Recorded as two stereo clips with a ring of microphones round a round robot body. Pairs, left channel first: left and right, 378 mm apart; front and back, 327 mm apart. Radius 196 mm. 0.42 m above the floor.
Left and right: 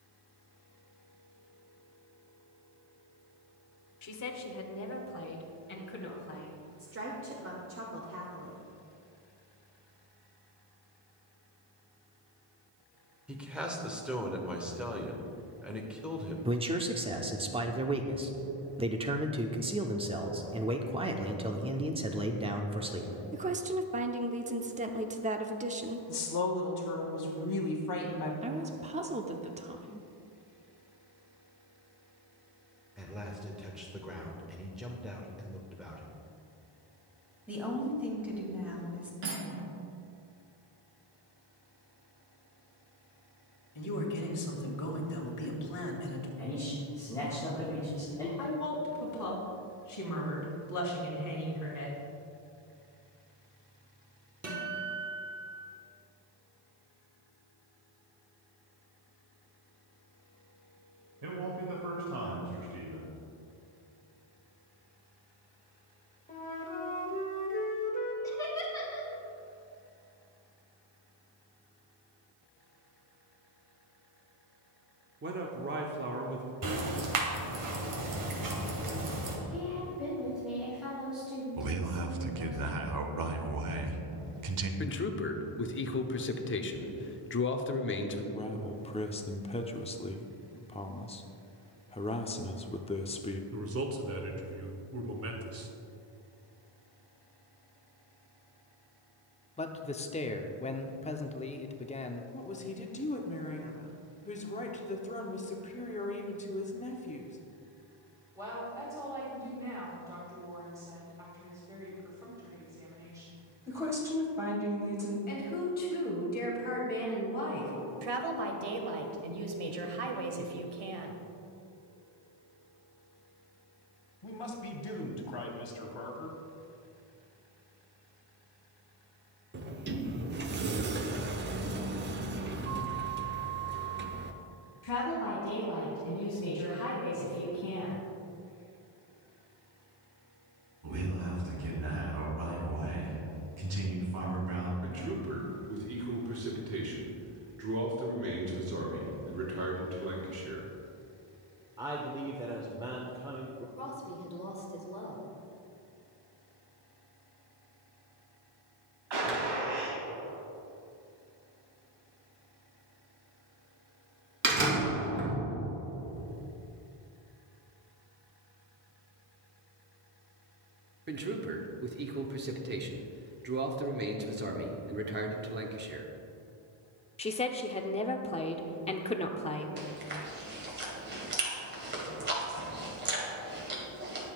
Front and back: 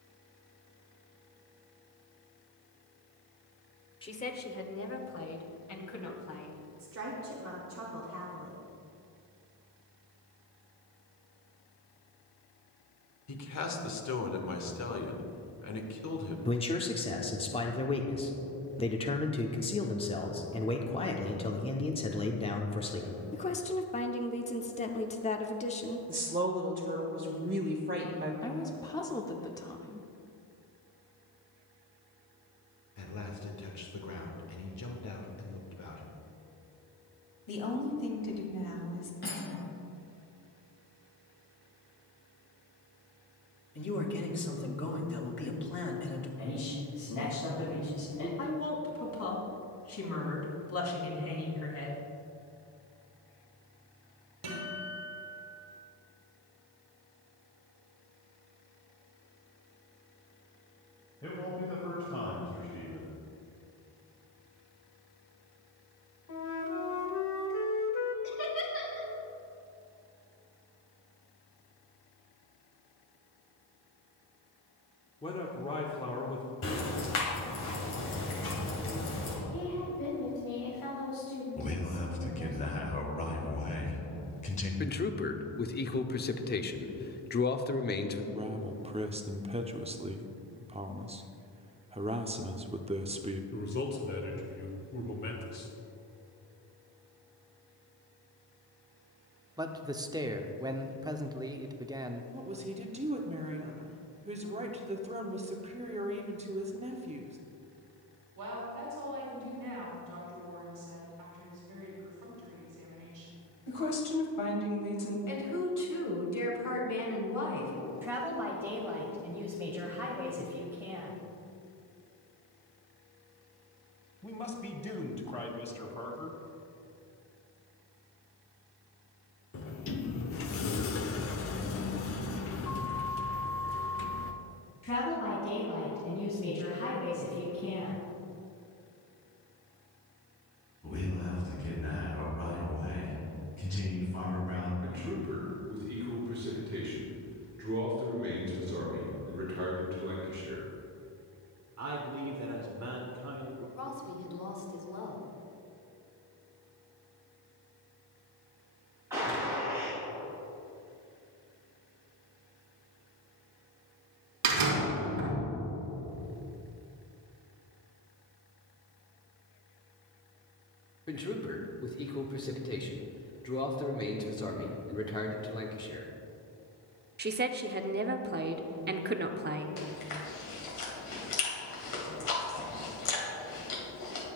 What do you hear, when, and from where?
4.0 s a woman speaking: 70° left, 1.3 m; by 6.6 s 25° left, 3.5 m
6.8 s a woman speaking: 140° right, 1.4 m
13.3 s a man speaking: 5° right, 1.4 m
16.4 s a man speaking: 40° right, 0.9 m
23.3 s a woman speaking: 45° right, 0.8 m
26.1 s a woman speaking: 120° left, 1.2 m
28.4 s a woman speaking: 55° right, 0.8 m
33.0 s a man speaking: straight ahead, 1.2 m
37.5 s a woman speaking: 5° right, 2 m
39.2 s cutlery clinking: 65° right, 3.5 m
43.8 s a man speaking: 55° left, 3 m
46.4 s a man speaking: 10° left, 3 m
48.4 s a woman speaking: 45° left, 3.5 m
54.4 s a guitar: 160° right, 3.5 m
61.2 s a man speaking: 75° right, 2.0 m
66.3 s a flute: 25° left, 1.6 m
68.2 s laughter: 15° left, 1.7 m
75.2 s a man speaking: 60° right, 0.9 m
76.6 s ticking: 55° right, 2 m
79.5 s a woman speaking: straight ahead, 3 m
81.6 s a man speaking: 65° right, 1.3 m
84.8 s a man speaking: 45° left, 0.9 m
88.3 s a man speaking: 140° left, 0.8 m
93.5 s a man speaking: 50° right, 1.5 m
99.6 s a man speaking: 125° left, 0.8 m
102.3 s a woman speaking: 135° left, 1.2 m
108.3 s a woman speaking: 170° right, 2.5 m
113.7 s a woman speaking: 10° right, 2.5 m
115.3 s a woman speaking: 25° left, 2.5 m
118.0 s a woman speaking: 95° right, 1.8 m
124.2 s a man speaking: 70° left, 2.5 m
129.5 s a sliding door: 35° right, 0.8 m
134.8 s a woman speaking: 60° left, 3.5 m
140.8 s a man speaking: 70° right, 4 m
144.8 s a man speaking: 130° right, 2 m
151.8 s a man speaking: 170° right, 1.2 m
153.8 s a woman speaking: 20° left, 1.8 m
159.1 s a gunshot: 100° right, 3.5 m
164.4 s a door slam: 150° right, 3.5 m
171.1 s a man speaking: 65° right, 1.2 m
177.2 s a woman speaking: 150° left, 0.9 m
179.8 s chewing: 30° right, 2 m